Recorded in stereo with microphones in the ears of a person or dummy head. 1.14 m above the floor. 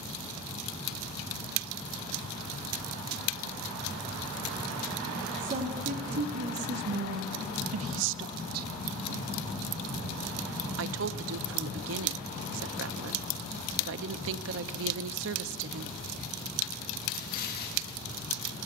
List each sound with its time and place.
5.4 s a woman speaking: 40° right (ahead or behind), 1.7 m; by 8.7 s 55° right (ahead or behind), 1.0 m
10.8 s a woman speaking: 65° right (ahead or behind), 0.6 m
17.1 s an explosion: 50° left (ahead or behind), 2.5 m